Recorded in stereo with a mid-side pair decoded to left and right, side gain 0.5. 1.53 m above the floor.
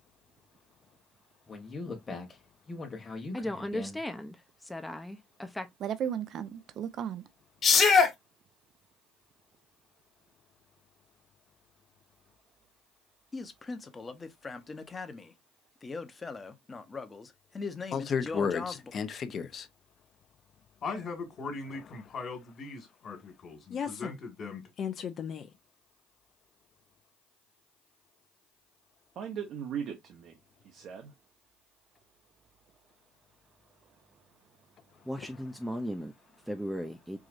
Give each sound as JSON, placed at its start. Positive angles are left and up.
{"t": 1.5, "sound": "a man speaking", "azimuth_deg": 25, "distance_m": 1.3}
{"t": 3.3, "sound": "a woman speaking", "azimuth_deg": 10, "distance_m": 0.7}
{"t": 5.8, "sound": "a woman speaking", "azimuth_deg": -60, "distance_m": 0.5}
{"t": 7.6, "sound": "a shout", "azimuth_deg": 45, "distance_m": 1.6}
{"t": 13.3, "sound": "a man speaking", "azimuth_deg": 30, "distance_m": 0.9}
{"t": 17.9, "sound": "a man speaking", "azimuth_deg": 45, "distance_m": 0.8}
{"t": 20.8, "sound": "a man speaking", "azimuth_deg": 50, "distance_m": 1.7}
{"t": 23.7, "sound": "a woman speaking", "azimuth_deg": 55, "distance_m": 0.7}
{"t": 29.1, "sound": "a man speaking", "azimuth_deg": -60, "distance_m": 0.9}
{"t": 35.0, "sound": "a man speaking", "azimuth_deg": -5, "distance_m": 0.6}